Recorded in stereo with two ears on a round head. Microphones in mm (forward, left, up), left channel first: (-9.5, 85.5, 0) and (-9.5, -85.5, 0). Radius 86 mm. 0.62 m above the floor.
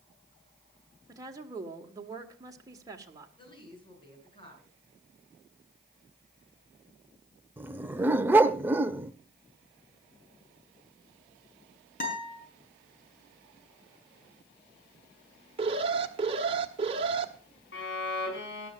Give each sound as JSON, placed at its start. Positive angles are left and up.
{"t": 1.1, "sound": "a woman speaking", "side_deg": -20, "distance_m": 2.0}
{"t": 3.4, "sound": "a woman speaking", "side_deg": 25, "distance_m": 9.0}
{"t": 7.6, "sound": "a dog barking", "side_deg": -10, "distance_m": 0.8}
{"t": 12.0, "sound": "a guitar", "side_deg": 45, "distance_m": 5.5}
{"t": 15.6, "sound": "an alarm", "side_deg": -30, "distance_m": 1.6}
{"t": 17.7, "sound": "a violin", "side_deg": 65, "distance_m": 5.0}